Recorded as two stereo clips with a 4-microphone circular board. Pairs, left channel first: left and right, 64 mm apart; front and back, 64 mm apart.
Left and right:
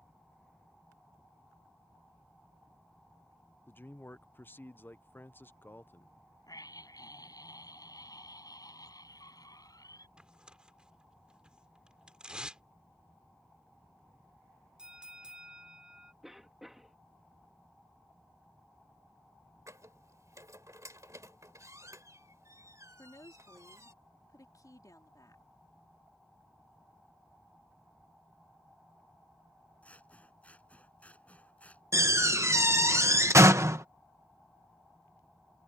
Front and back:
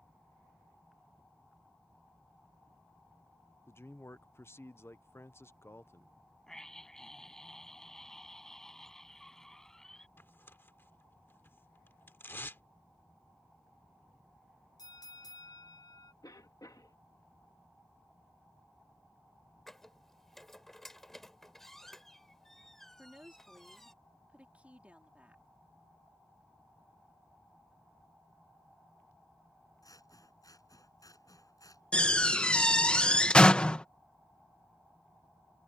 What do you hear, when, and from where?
3.7 s a man speaking: 40° left
6.5 s a scream: 80° left
10.2 s tearing paper: 20° right
14.8 s a bell: 10° right
16.2 s a cough: 5° right
19.7 s a squeak: 85° right
23.0 s a woman speaking: 110° left
29.8 s scissors: 20° left
31.9 s a door slam: 70° right